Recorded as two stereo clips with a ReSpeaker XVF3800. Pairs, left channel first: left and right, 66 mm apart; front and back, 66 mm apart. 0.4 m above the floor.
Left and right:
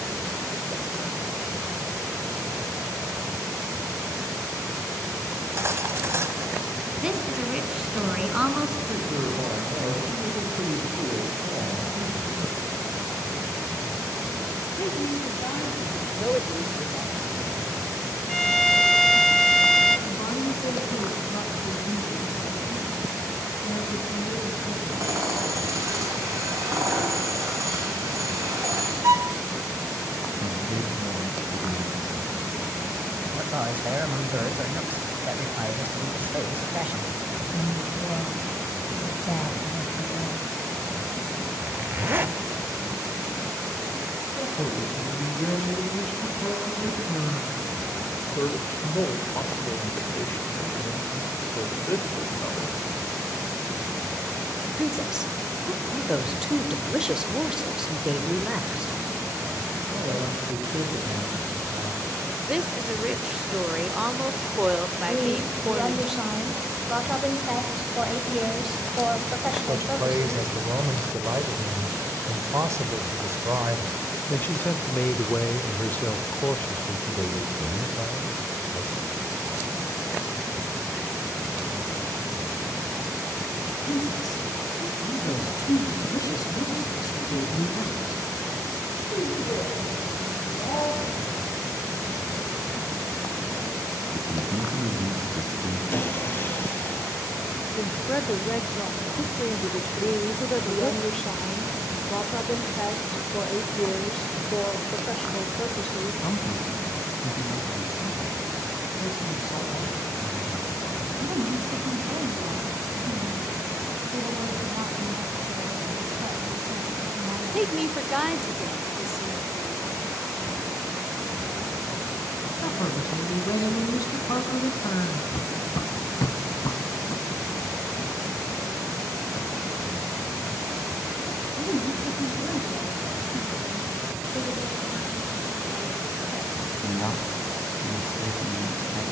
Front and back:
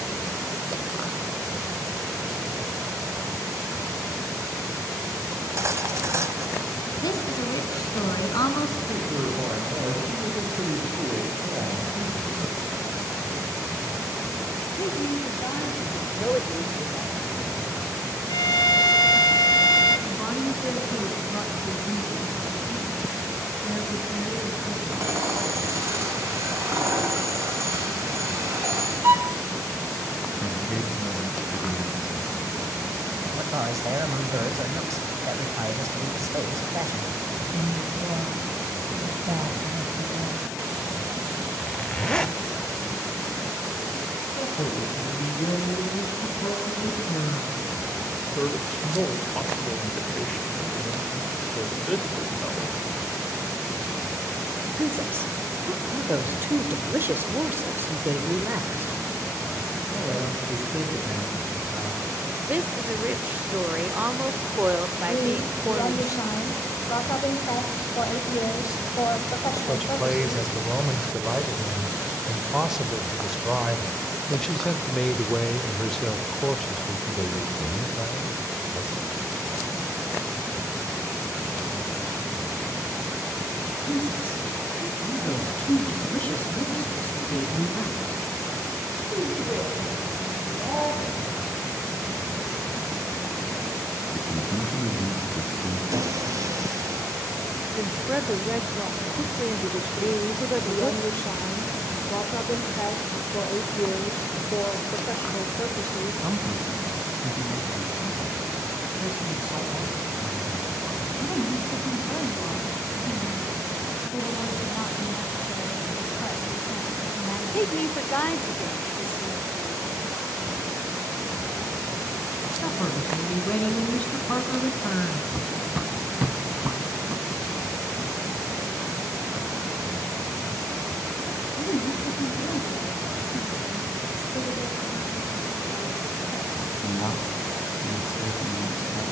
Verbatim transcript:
This is a rich story, almost Butterflies there among birds are nooks that would hide as being exposed to fashion. There's no possible implication for this hotel. Princess, what are those two delicious morsels you gave me last? This is a rich story, almost spoiled by we, being poorly. We undersigned, brought up in fact for eight years for professional purposes. Such plays as the Romans delighted in, impossible to describe. Then she sent the maid away and herself cautiously to go within the private passage. Princess, what are those two delicious morsels you gave me last? Be quick, Lord. The confusion of these distinct. Then spread the red cloth quickly under the tree so that the wonder shine. Brought up in fact for eight years for professional purposes. Some persons, thinking it to be simple, place some salt water on the heathen fire. Others must have been burned water, he knew, for the words would not be necessary to express his sense of humanity. Take me for guide today, this seems crazy. Supper was nearly ready when Mister Parker returned. Others must have been burned there, he knew, for the words would not be necessary to express his humanity. Not mistaken, Miss Peggy.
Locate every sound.
5.3 s cutlery clinking: 140° right, 1.5 m
7.0 s a woman speaking: 15° right, 3.5 m
8.9 s a man speaking: 135° right, 7.5 m
14.8 s a woman speaking: 40° left, 8 m
16.2 s a man speaking: 30° left, 0.8 m
18.3 s a violin: 5° left, 1.0 m
20.1 s a woman speaking: 85° left, 5.5 m
24.9 s hammering: 135° right, 8 m
29.0 s a violin: 130° right, 0.8 m
30.4 s a man speaking: 95° right, 5 m
33.3 s a man speaking: 150° right, 2.5 m
37.4 s a woman speaking: 160° left, 2.5 m
41.6 s a zipper: 65° right, 0.8 m
44.4 s a man speaking: 5° left, 5.5 m
48.4 s a man speaking: 75° left, 1.7 m
54.8 s a woman speaking: 165° right, 1.4 m
59.9 s a man speaking: 115° right, 8.5 m
62.5 s a woman speaking: 155° right, 0.9 m
65.1 s a woman speaking: 10° right, 2.5 m
69.7 s a man speaking: 100° right, 1.9 m
74.3 s a man speaking: 70° left, 0.9 m
77.1 s a man speaking: 25° left, 2.5 m
83.8 s a woman speaking: 65° left, 6 m
89.1 s a woman speaking: 115° left, 6 m
94.1 s a man speaking: 60° right, 4 m
95.9 s sawing: 145° left, 1.6 m
97.8 s a woman speaking: 110° left, 0.9 m
100.0 s a woman speaking: 20° left, 1.2 m
106.2 s a man speaking: 115° left, 2.5 m
111.2 s a woman speaking: 70° right, 3 m
117.5 s a woman speaking: 15° right, 1.5 m
122.6 s a man speaking: 65° left, 3.5 m
125.3 s running footsteps: 95° left, 1.5 m; by 131.4 s 135° left, 6.5 m
131.6 s a woman speaking: 5° right, 7 m
136.6 s a man speaking: 35° left, 3 m